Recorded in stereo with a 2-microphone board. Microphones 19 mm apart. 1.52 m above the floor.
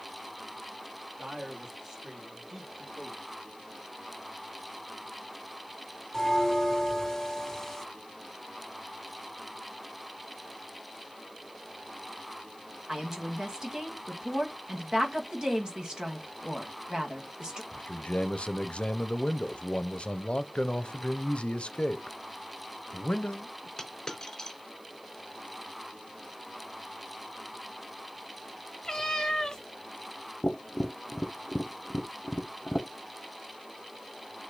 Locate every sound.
1.2 s a man speaking: 45° right (ahead or behind), 2 m; by 3.2 s 5° right (ahead or behind), 2.5 m
6.1 s a bell: 5° left (ahead or behind), 3.5 m
12.9 s a woman speaking: 40° right (ahead or behind), 2 m
17.7 s a man speaking: 70° left (ahead or behind), 0.7 m
23.8 s a dropped coin: 25° left (ahead or behind), 3 m
28.8 s a cat meowing: 25° left (ahead or behind), 1.3 m
30.4 s tapping: 75° left (ahead or behind), 0.6 m